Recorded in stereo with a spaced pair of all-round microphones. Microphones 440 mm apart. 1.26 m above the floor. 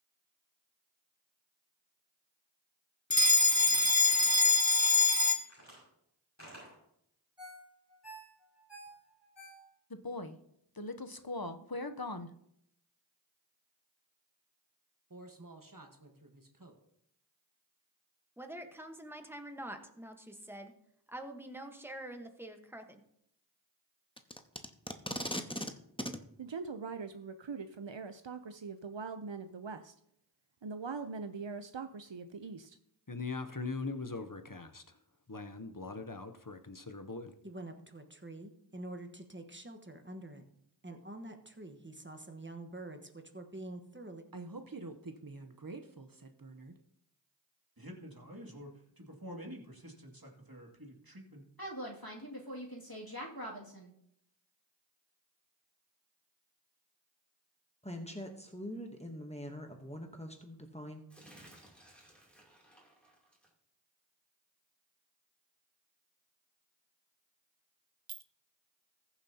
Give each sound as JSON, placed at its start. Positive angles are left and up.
{"t": 3.1, "sound": "a fire alarm", "side_deg": 40, "distance_m": 1.2}
{"t": 5.4, "sound": "a crack", "side_deg": 40, "distance_m": 6.0}
{"t": 7.4, "sound": "a ringtone", "side_deg": 65, "distance_m": 4.0}
{"t": 9.9, "sound": "a woman speaking", "side_deg": 55, "distance_m": 0.8}
{"t": 15.1, "sound": "a man speaking", "side_deg": -45, "distance_m": 1.3}
{"t": 18.4, "sound": "a woman speaking", "side_deg": -5, "distance_m": 1.2}
{"t": 24.2, "sound": "tape being pulled", "side_deg": 10, "distance_m": 0.7}
{"t": 26.4, "sound": "a woman speaking", "side_deg": -80, "distance_m": 0.6}
{"t": 33.1, "sound": "a man speaking", "side_deg": 50, "distance_m": 0.7}
{"t": 37.4, "sound": "a woman speaking", "side_deg": -25, "distance_m": 1.2}
{"t": 44.3, "sound": "a woman speaking", "side_deg": -50, "distance_m": 0.8}
{"t": 47.8, "sound": "a man speaking", "side_deg": -50, "distance_m": 2.5}
{"t": 51.6, "sound": "a woman speaking", "side_deg": 55, "distance_m": 2.5}
{"t": 57.8, "sound": "a woman speaking", "side_deg": 15, "distance_m": 1.0}
{"t": 61.1, "sound": "crumpling", "side_deg": 5, "distance_m": 3.0}
{"t": 68.1, "sound": "a clink", "side_deg": -55, "distance_m": 0.6}